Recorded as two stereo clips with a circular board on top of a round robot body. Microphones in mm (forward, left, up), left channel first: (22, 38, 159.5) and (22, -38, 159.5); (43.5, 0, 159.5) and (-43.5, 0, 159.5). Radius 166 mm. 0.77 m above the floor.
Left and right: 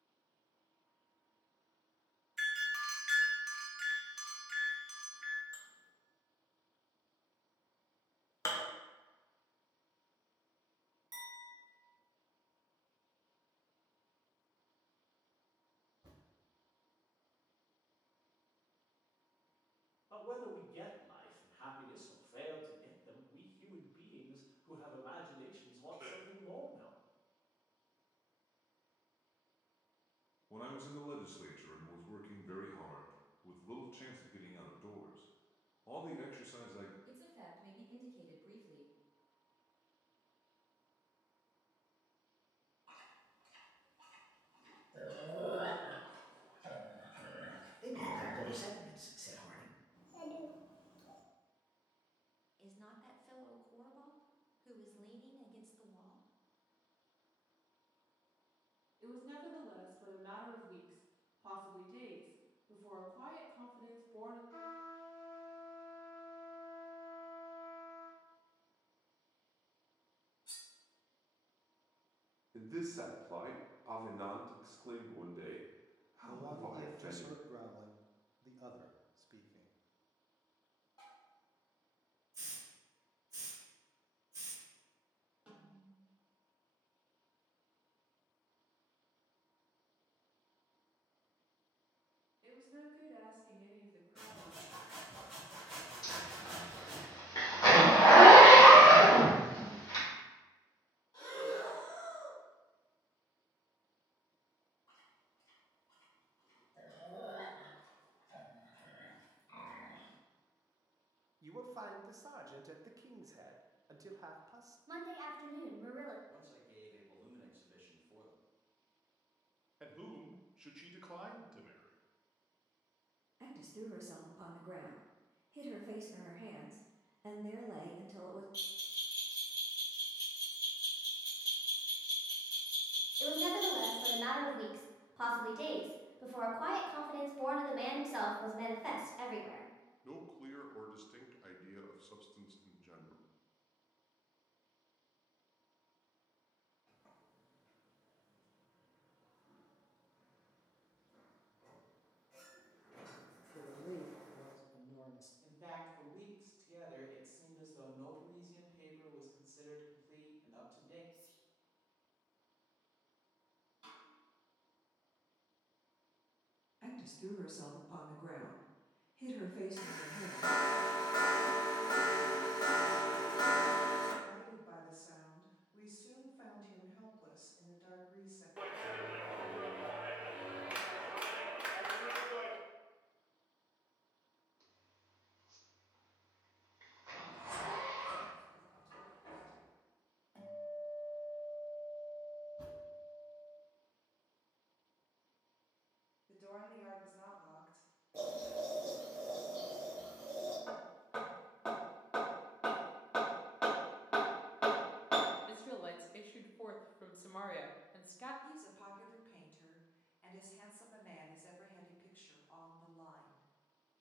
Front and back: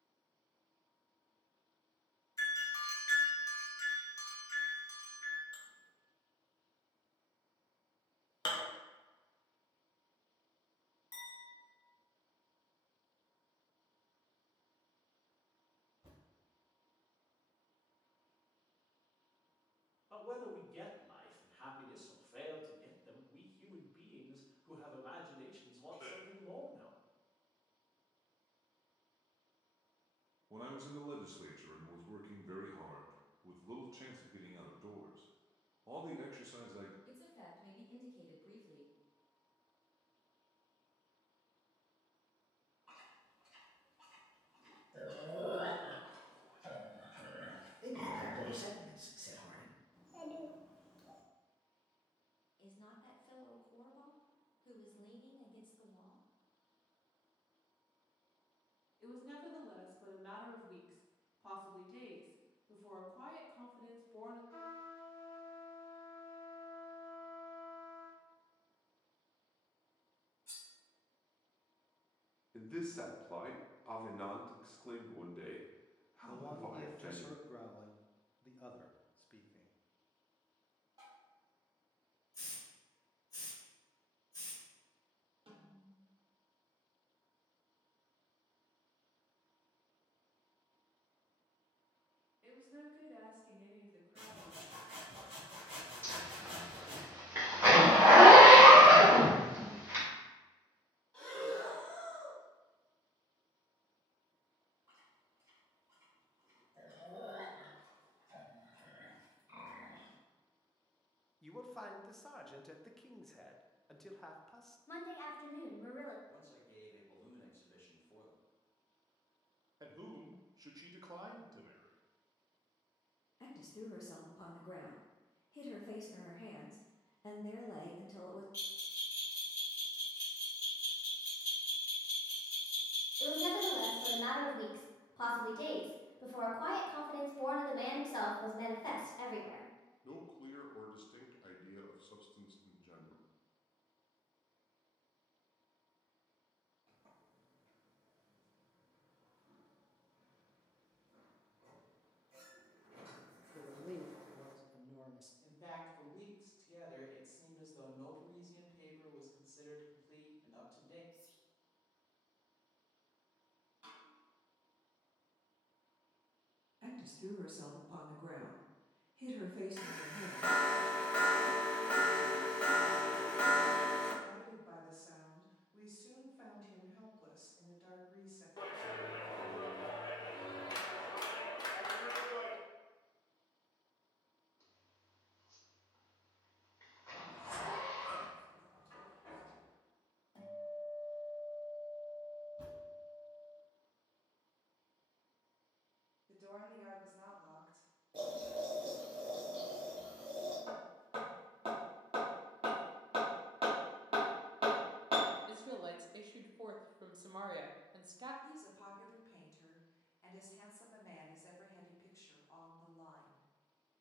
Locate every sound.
2.4 s a doorbell: 5° right, 1.0 m
5.5 s dishes clattering: 40° left, 0.5 m
11.1 s a clink: 55° right, 1.2 m
16.0 s a thud: 125° right, 1.4 m
20.1 s a man speaking: 90° left, 1.4 m
25.9 s a man speaking: 50° right, 0.7 m
30.5 s a man speaking: 140° left, 0.5 m
37.0 s a woman speaking: 50° right, 1.7 m
42.9 s chewing: 100° right, 0.9 m
47.8 s a man speaking: 170° left, 1.2 m
49.9 s a child speaking: 90° left, 0.7 m
52.6 s a woman speaking: 5° left, 0.9 m
59.0 s a woman speaking: 95° right, 1.6 m
64.5 s a trumpet: 60° left, 1.9 m
70.5 s cutlery clinking: 65° left, 1.8 m
72.5 s a man speaking: 75° right, 0.8 m
76.2 s a man speaking: 70° right, 0.6 m
81.0 s tapping: 130° left, 0.6 m
82.3 s a hiss: 50° right, 1.4 m
85.5 s a snare drum: 165° right, 0.9 m
92.4 s a woman speaking: 105° right, 1.4 m
94.2 s sawing: 175° left, 0.6 m
96.0 s a zipper: 115° left, 1.5 m
101.1 s breathing: 75° left, 1.8 m
104.9 s chewing: 125° left, 1.7 m
111.4 s a man speaking: 85° right, 0.6 m
114.9 s a woman speaking: 55° right, 0.8 m
116.3 s a man speaking: 45° right, 1.1 m
119.8 s a man speaking: 165° right, 0.8 m
123.4 s a woman speaking: 40° right, 0.6 m
128.5 s a bell: 55° left, 1.8 m
133.2 s a woman speaking: 10° right, 1.4 m
140.0 s a man speaking: 5° left, 0.7 m
146.9 s a sliding door: 170° left, 0.7 m
153.5 s a man speaking: 95° left, 0.6 m
155.4 s a woman speaking: 45° right, 1.3 m
161.1 s whispering: 135° left, 1.3 m
163.8 s a snare drum: 110° right, 1.2 m
166.8 s a woman speaking: 170° left, 1.0 m
169.8 s a chime: 75° left, 0.7 m
174.2 s a woman speaking: 80° left, 1.6 m
178.6 s a clap: 20° right, 0.8 m
184.6 s a zipper: 55° right, 1.6 m
187.3 s a cupboard door: 65° left, 1.6 m
190.3 s a guitar: 25° left, 1.1 m
192.6 s a thud: 145° right, 1.3 m
196.3 s a woman speaking: 150° left, 0.9 m
198.1 s boiling: 150° right, 0.9 m
200.7 s hammering: 165° left, 0.6 m
205.3 s a woman speaking: 155° left, 0.6 m
208.4 s a woman speaking: 35° left, 1.2 m